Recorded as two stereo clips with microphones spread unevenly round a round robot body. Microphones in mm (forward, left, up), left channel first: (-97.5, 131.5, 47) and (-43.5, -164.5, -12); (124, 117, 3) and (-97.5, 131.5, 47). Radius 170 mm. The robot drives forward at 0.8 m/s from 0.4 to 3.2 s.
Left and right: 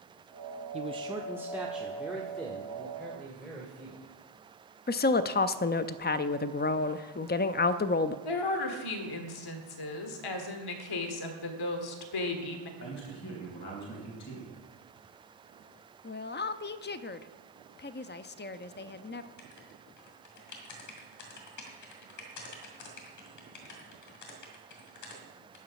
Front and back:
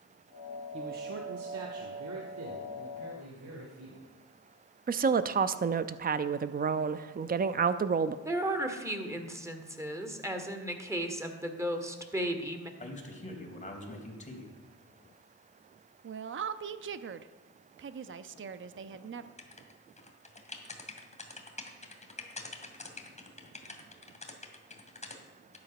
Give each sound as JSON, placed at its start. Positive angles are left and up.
{"t": 0.7, "sound": "a man speaking", "azimuth_deg": -115, "distance_m": 0.6}
{"t": 4.9, "sound": "a woman speaking", "azimuth_deg": 150, "distance_m": 0.5}
{"t": 8.2, "sound": "a woman speaking", "azimuth_deg": 95, "distance_m": 1.7}
{"t": 12.8, "sound": "a man speaking", "azimuth_deg": 55, "distance_m": 3.5}
{"t": 16.0, "sound": "a woman speaking", "azimuth_deg": 160, "distance_m": 0.6}
{"t": 19.4, "sound": "writing", "azimuth_deg": 60, "distance_m": 1.8}